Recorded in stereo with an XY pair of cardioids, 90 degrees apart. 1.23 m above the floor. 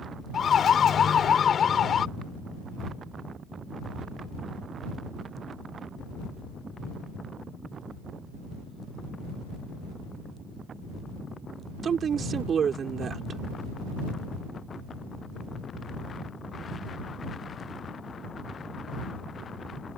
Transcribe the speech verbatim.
Something simpler than that.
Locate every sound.
0.3 s a siren: 60° left
11.8 s a woman speaking: 55° right